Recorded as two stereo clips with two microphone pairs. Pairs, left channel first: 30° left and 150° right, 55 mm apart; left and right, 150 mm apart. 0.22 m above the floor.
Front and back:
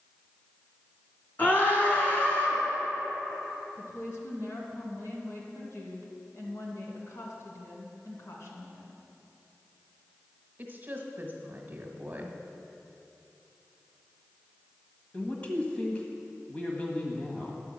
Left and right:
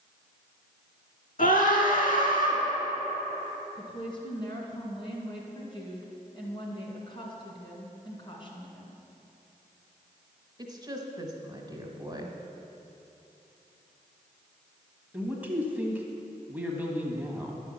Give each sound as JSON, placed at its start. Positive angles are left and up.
{"t": 1.4, "sound": "a scream", "azimuth_deg": 85, "distance_m": 2.5}
{"t": 3.8, "sound": "a woman speaking", "azimuth_deg": 40, "distance_m": 2.0}
{"t": 10.6, "sound": "a woman speaking", "azimuth_deg": -125, "distance_m": 1.2}
{"t": 15.1, "sound": "a man speaking", "azimuth_deg": -15, "distance_m": 1.6}